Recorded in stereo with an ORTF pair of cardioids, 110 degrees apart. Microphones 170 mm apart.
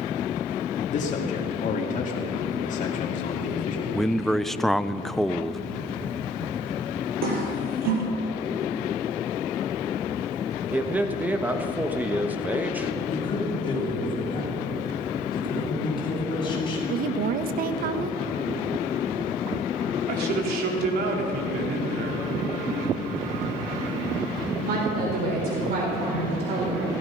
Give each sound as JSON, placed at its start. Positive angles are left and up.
{"t": 0.9, "sound": "a man speaking", "azimuth_deg": 50, "distance_m": 2.5}
{"t": 3.9, "sound": "a man speaking", "azimuth_deg": 0, "distance_m": 0.5}
{"t": 7.2, "sound": "a toilet flushing", "azimuth_deg": -70, "distance_m": 5.0}
{"t": 10.7, "sound": "a man speaking", "azimuth_deg": -10, "distance_m": 1.4}
{"t": 13.1, "sound": "a man speaking", "azimuth_deg": 30, "distance_m": 6.5}
{"t": 16.9, "sound": "a woman speaking", "azimuth_deg": -60, "distance_m": 1.3}
{"t": 20.1, "sound": "a man speaking", "azimuth_deg": -70, "distance_m": 3.5}
{"t": 24.6, "sound": "a woman speaking", "azimuth_deg": -70, "distance_m": 4.5}